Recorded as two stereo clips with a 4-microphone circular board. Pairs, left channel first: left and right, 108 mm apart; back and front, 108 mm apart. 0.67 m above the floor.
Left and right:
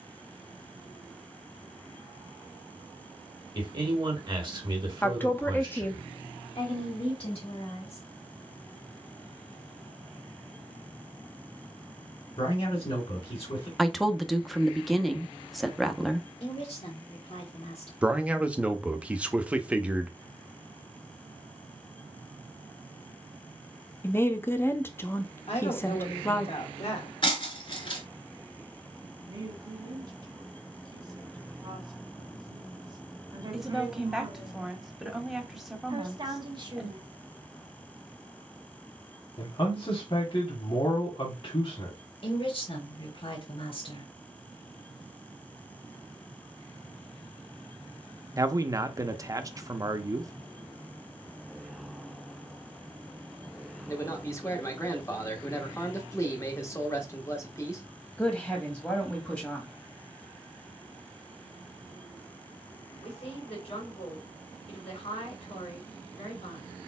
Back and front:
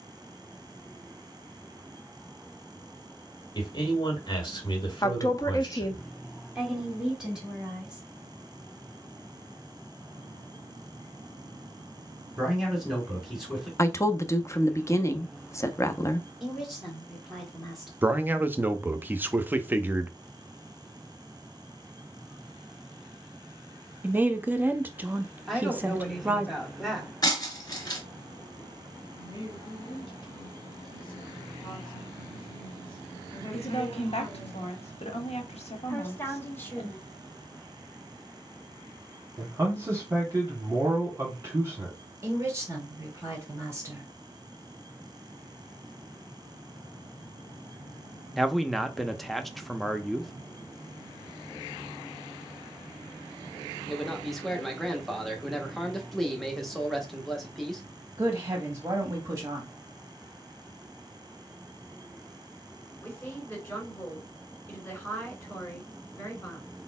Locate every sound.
3.5 s a man speaking: 130° right, 1.8 m
5.0 s a woman speaking: 150° left, 0.6 m
6.5 s a woman speaking: 85° left, 2 m
12.4 s a man speaking: 90° left, 2.5 m
13.8 s a woman speaking: straight behind, 0.6 m
16.4 s a woman speaking: 90° left, 1.4 m
18.0 s a man speaking: 30° right, 0.5 m
24.0 s a woman speaking: 50° left, 0.5 m
25.5 s a woman speaking: 90° left, 1.3 m
27.2 s breaking glass: 125° left, 1.5 m
29.2 s a woman speaking: 135° right, 2 m
33.5 s a woman speaking: 175° right, 1.2 m
35.9 s a woman speaking: 115° right, 1.2 m
39.4 s a man speaking: 60° left, 1.3 m
42.2 s a woman speaking: 65° left, 2 m
48.4 s a man speaking: 90° right, 0.5 m
53.9 s a man speaking: 95° left, 1.0 m
58.2 s a woman speaking: 35° left, 1.0 m
63.0 s a woman speaking: 105° left, 2.5 m